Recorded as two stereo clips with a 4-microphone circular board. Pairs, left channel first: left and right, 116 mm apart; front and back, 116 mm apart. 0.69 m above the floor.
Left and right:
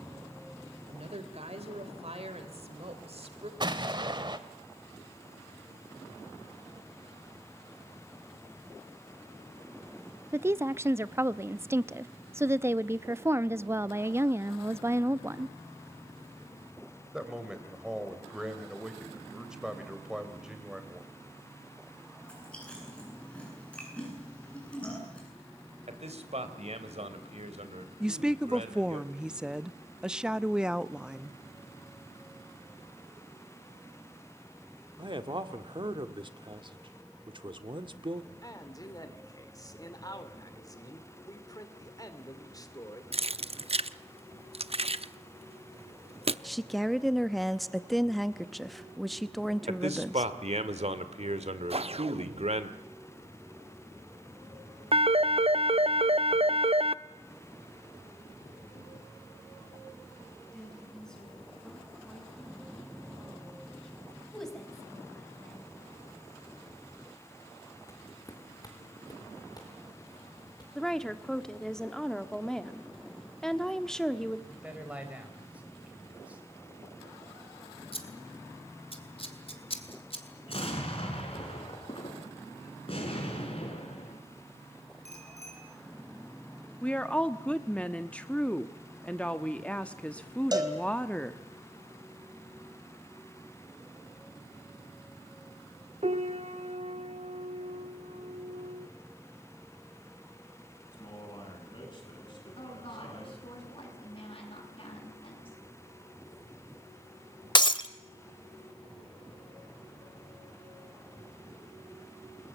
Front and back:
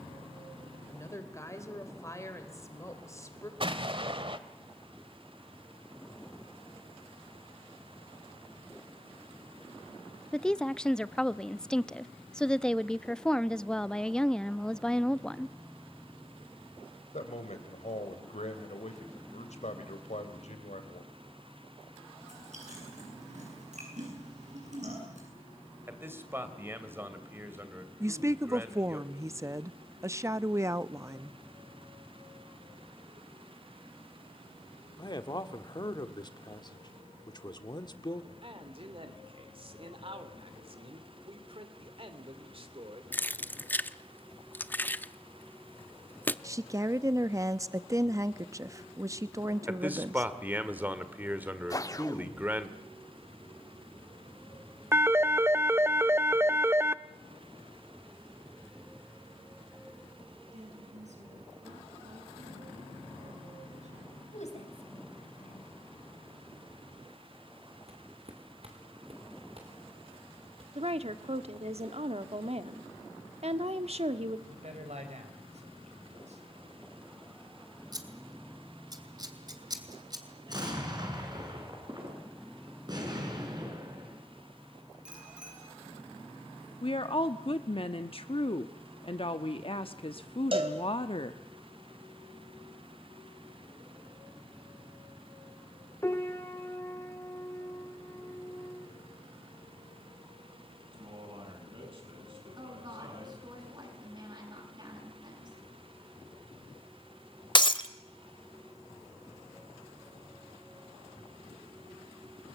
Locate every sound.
0.9 s a woman speaking: 65° right, 2.5 m
3.6 s an explosion: 140° right, 1.3 m
10.3 s a woman speaking: 70° right, 0.5 m
17.1 s a man speaking: 5° right, 3 m
22.2 s chewing: 170° left, 9.5 m
25.9 s a man speaking: 110° right, 2.5 m
28.0 s a woman speaking: 165° right, 0.5 m
35.0 s a man speaking: 50° right, 1.5 m
38.4 s a man speaking: 145° left, 2.5 m
43.1 s keys jangling: 70° right, 0.6 m
46.4 s a woman speaking: straight behind, 0.6 m
49.7 s a man speaking: 105° right, 1.8 m
51.7 s a whoosh: 60° right, 0.6 m
54.9 s a phone ringing: 115° right, 0.5 m
60.5 s a woman speaking: 175° left, 6 m
64.3 s a woman speaking: 5° left, 4.5 m
67.9 s footsteps: 150° left, 3.5 m; by 70.7 s 145° left, 6 m
70.8 s a woman speaking: 175° left, 1.4 m
74.5 s a man speaking: 170° right, 4 m
77.9 s scissors: 125° left, 2.5 m
80.5 s an explosion: 125° left, 4.5 m
85.0 s a bicycle bell: 100° right, 9 m
86.8 s a woman speaking: 15° left, 1.0 m
90.5 s a cowbell: 145° right, 3 m
96.0 s a piano: 70° right, 1.3 m
100.9 s a man speaking: 140° left, 9 m
102.6 s a woman speaking: 130° left, 8.5 m
107.5 s breaking glass: 45° left, 1.0 m